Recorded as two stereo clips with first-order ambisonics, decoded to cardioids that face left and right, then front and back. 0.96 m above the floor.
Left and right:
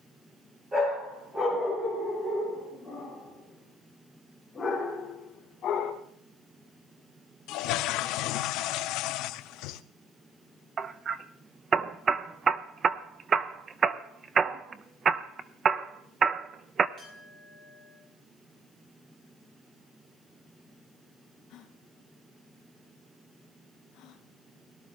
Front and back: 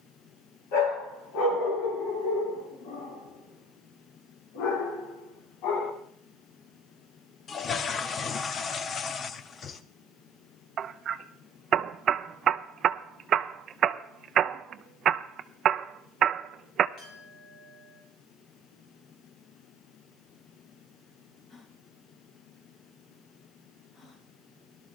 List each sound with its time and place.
0.7 s a dog barking: 20° right, 6 m; by 5.9 s 45° left, 2.5 m
7.5 s a toilet flushing: 65° left, 0.6 m
10.8 s hammering: 140° right, 0.5 m
17.0 s a clink: 40° right, 5.5 m
21.5 s a gasp: 55° left, 2.5 m